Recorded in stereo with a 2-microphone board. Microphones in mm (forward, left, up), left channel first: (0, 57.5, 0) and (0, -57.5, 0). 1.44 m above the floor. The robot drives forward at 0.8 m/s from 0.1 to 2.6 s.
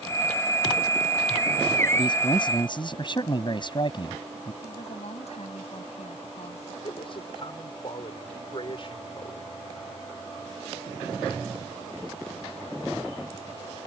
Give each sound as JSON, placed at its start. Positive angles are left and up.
{"t": 2.0, "sound": "a man speaking", "side_deg": 40}
{"t": 4.6, "sound": "a woman speaking", "side_deg": 70}
{"t": 6.8, "sound": "a man speaking", "side_deg": 50}